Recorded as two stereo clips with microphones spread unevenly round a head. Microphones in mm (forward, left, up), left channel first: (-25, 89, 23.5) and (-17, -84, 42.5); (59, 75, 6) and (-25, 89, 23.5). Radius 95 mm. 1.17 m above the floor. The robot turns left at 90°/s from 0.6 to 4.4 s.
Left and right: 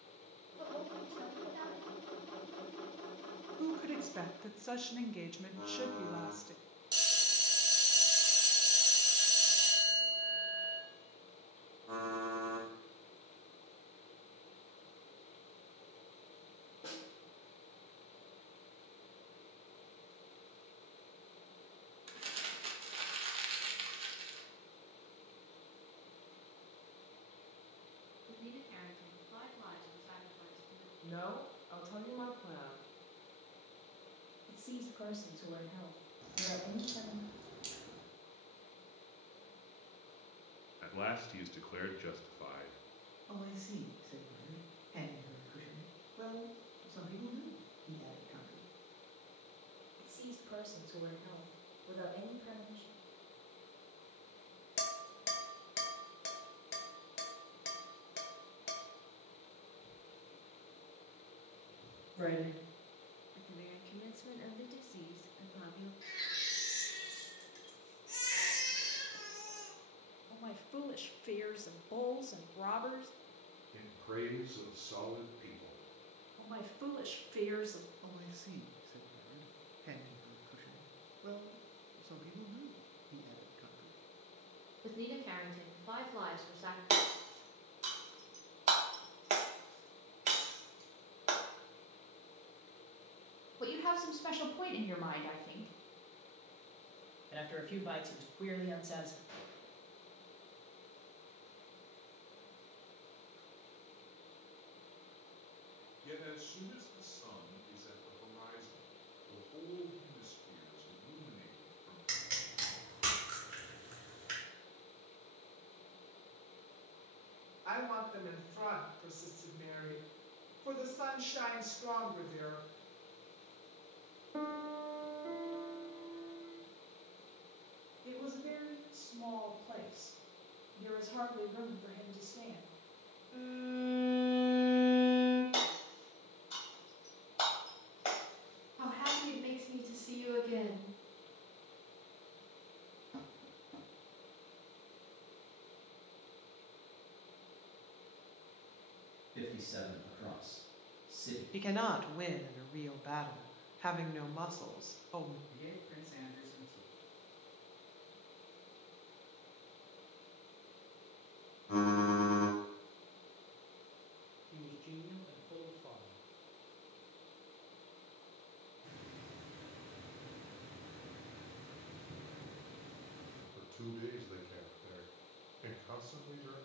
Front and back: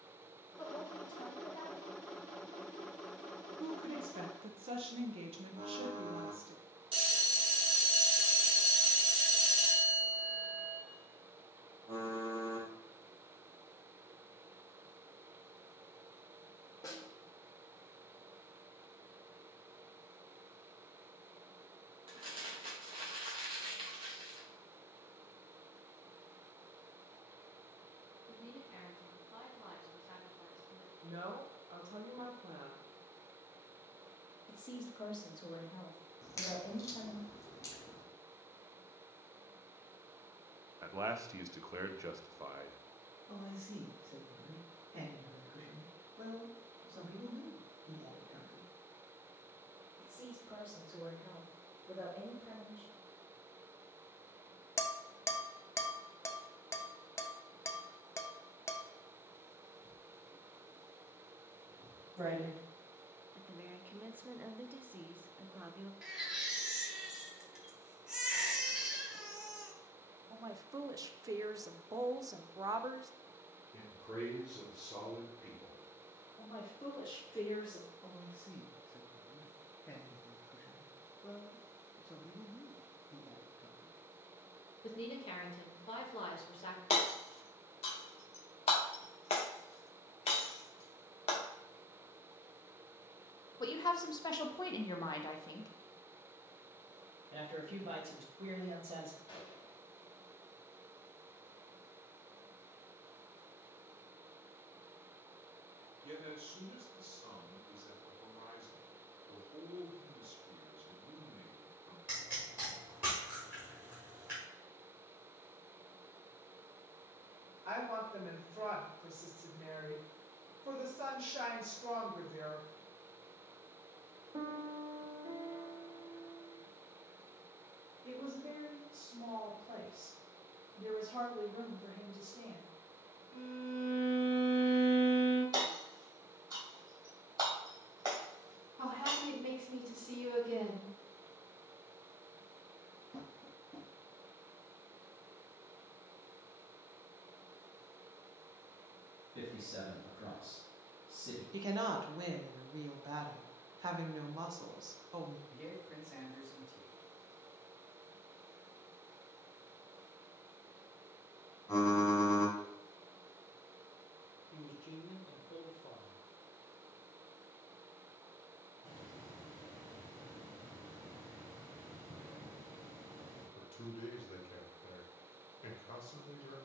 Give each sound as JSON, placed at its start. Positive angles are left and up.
{"t": 0.6, "sound": "a woman speaking", "azimuth_deg": 45, "distance_m": 1.3}
{"t": 3.6, "sound": "a woman speaking", "azimuth_deg": -110, "distance_m": 0.7}
{"t": 5.5, "sound": "typing on a keyboard", "azimuth_deg": 150, "distance_m": 0.9}
{"t": 6.9, "sound": "a bell", "azimuth_deg": -155, "distance_m": 1.3}
{"t": 11.9, "sound": "typing on a keyboard", "azimuth_deg": -155, "distance_m": 2.5}
{"t": 16.8, "sound": "a snare drum", "azimuth_deg": 35, "distance_m": 1.6}
{"t": 22.1, "sound": "crumpling", "azimuth_deg": -140, "distance_m": 0.6}
{"t": 28.3, "sound": "a woman speaking", "azimuth_deg": -115, "distance_m": 1.8}
{"t": 31.0, "sound": "a woman speaking", "azimuth_deg": 150, "distance_m": 1.0}
{"t": 34.5, "sound": "a woman speaking", "azimuth_deg": 25, "distance_m": 1.3}
{"t": 36.2, "sound": "a crack", "azimuth_deg": -25, "distance_m": 0.8}
{"t": 40.8, "sound": "a man speaking", "azimuth_deg": 115, "distance_m": 0.6}
{"t": 43.3, "sound": "a man speaking", "azimuth_deg": -160, "distance_m": 2.5}
{"t": 50.0, "sound": "a woman speaking", "azimuth_deg": -105, "distance_m": 1.2}
{"t": 54.8, "sound": "dishes clattering", "azimuth_deg": 55, "distance_m": 0.7}
{"t": 59.8, "sound": "writing", "azimuth_deg": 130, "distance_m": 1.6}
{"t": 63.4, "sound": "a woman speaking", "azimuth_deg": 95, "distance_m": 0.6}
{"t": 66.0, "sound": "a baby crying", "azimuth_deg": 145, "distance_m": 0.7}
{"t": 70.3, "sound": "a woman speaking", "azimuth_deg": 120, "distance_m": 0.5}
{"t": 73.7, "sound": "a man speaking", "azimuth_deg": -100, "distance_m": 1.0}
{"t": 76.4, "sound": "a woman speaking", "azimuth_deg": -70, "distance_m": 0.7}
{"t": 78.0, "sound": "a man speaking", "azimuth_deg": -75, "distance_m": 0.6}
{"t": 84.8, "sound": "a woman speaking", "azimuth_deg": -15, "distance_m": 1.0}
{"t": 86.9, "sound": "hammering", "azimuth_deg": -35, "distance_m": 0.7}
{"t": 93.6, "sound": "a woman speaking", "azimuth_deg": 25, "distance_m": 0.8}
{"t": 97.3, "sound": "a man speaking", "azimuth_deg": 180, "distance_m": 1.3}
{"t": 99.3, "sound": "a gunshot", "azimuth_deg": 10, "distance_m": 1.5}
{"t": 106.0, "sound": "a man speaking", "azimuth_deg": 165, "distance_m": 1.6}
{"t": 112.1, "sound": "a pop", "azimuth_deg": -120, "distance_m": 1.4}
{"t": 117.7, "sound": "a woman speaking", "azimuth_deg": -140, "distance_m": 2.0}
{"t": 124.3, "sound": "a piano", "azimuth_deg": -160, "distance_m": 0.7}
{"t": 128.0, "sound": "a woman speaking", "azimuth_deg": -145, "distance_m": 2.0}
{"t": 133.3, "sound": "a violin", "azimuth_deg": 175, "distance_m": 2.5}
{"t": 135.5, "sound": "hammering", "azimuth_deg": 155, "distance_m": 1.7}
{"t": 138.8, "sound": "a woman speaking", "azimuth_deg": -125, "distance_m": 2.5}
{"t": 143.1, "sound": "tapping", "azimuth_deg": -115, "distance_m": 1.1}
{"t": 149.3, "sound": "a man speaking", "azimuth_deg": 165, "distance_m": 2.0}
{"t": 151.5, "sound": "a woman speaking", "azimuth_deg": 165, "distance_m": 0.7}
{"t": 155.5, "sound": "a man speaking", "azimuth_deg": 65, "distance_m": 2.0}
{"t": 161.7, "sound": "typing on a keyboard", "azimuth_deg": 40, "distance_m": 1.8}
{"t": 164.5, "sound": "a man speaking", "azimuth_deg": 0, "distance_m": 1.2}
{"t": 168.8, "sound": "a hiss", "azimuth_deg": -125, "distance_m": 2.0}
{"t": 173.6, "sound": "a man speaking", "azimuth_deg": -20, "distance_m": 0.9}